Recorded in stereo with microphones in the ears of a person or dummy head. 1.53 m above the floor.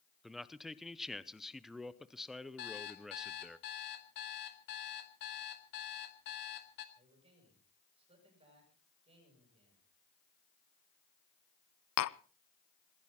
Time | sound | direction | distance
0.2 | a man speaking | centre (ahead or behind) | 0.9 m
2.6 | an alarm clock | 60° left (ahead or behind) | 2.5 m
7.0 | a man speaking | 30° right (ahead or behind) | 9 m
12.0 | tapping | 85° left | 0.8 m